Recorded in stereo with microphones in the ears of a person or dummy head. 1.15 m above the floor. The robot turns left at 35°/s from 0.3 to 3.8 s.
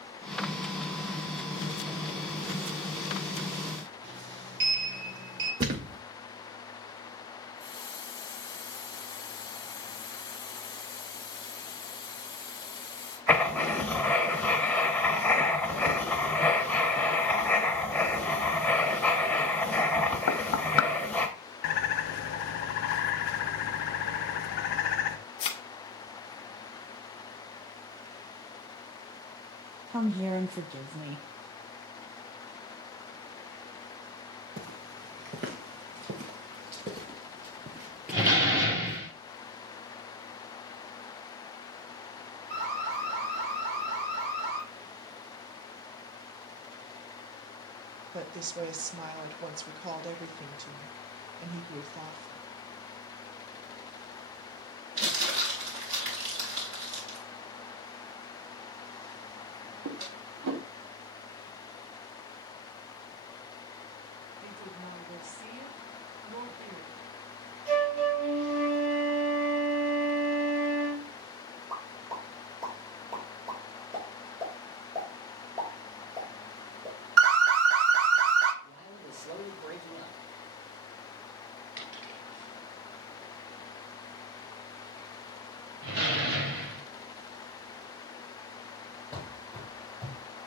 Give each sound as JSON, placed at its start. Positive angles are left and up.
{"t": 4.0, "sound": "a sliding door", "side_deg": -65, "distance_m": 1.8}
{"t": 5.6, "sound": "a thud", "side_deg": -25, "distance_m": 0.5}
{"t": 7.6, "sound": "a running tap", "side_deg": 20, "distance_m": 0.8}
{"t": 13.3, "sound": "writing", "side_deg": 5, "distance_m": 1.1}
{"t": 20.3, "sound": "knocking", "side_deg": 80, "distance_m": 0.8}
{"t": 21.6, "sound": "a bird", "side_deg": 55, "distance_m": 0.6}
{"t": 25.4, "sound": "a thud", "side_deg": 25, "distance_m": 0.6}
{"t": 29.9, "sound": "a woman speaking", "side_deg": -20, "distance_m": 0.5}
{"t": 34.6, "sound": "footsteps", "side_deg": -55, "distance_m": 2.0}
{"t": 38.1, "sound": "a door slam", "side_deg": -25, "distance_m": 1.6}
{"t": 42.5, "sound": "an alarm", "side_deg": -60, "distance_m": 3.5}
{"t": 48.1, "sound": "a woman speaking", "side_deg": -30, "distance_m": 0.7}
{"t": 55.0, "sound": "crumpling", "side_deg": -50, "distance_m": 3.5}
{"t": 59.9, "sound": "dishes clattering", "side_deg": -75, "distance_m": 1.1}
{"t": 64.4, "sound": "a woman speaking", "side_deg": -45, "distance_m": 1.9}
{"t": 67.7, "sound": "a flute", "side_deg": -10, "distance_m": 3.0}
{"t": 71.7, "sound": "a pop", "side_deg": -25, "distance_m": 3.0}
{"t": 77.2, "sound": "an alarm", "side_deg": -75, "distance_m": 0.7}
{"t": 78.6, "sound": "a man speaking", "side_deg": -65, "distance_m": 1.7}
{"t": 81.8, "sound": "a dropped coin", "side_deg": -20, "distance_m": 2.5}
{"t": 85.8, "sound": "a door slam", "side_deg": -65, "distance_m": 1.8}
{"t": 89.1, "sound": "running footsteps", "side_deg": 0, "distance_m": 2.5}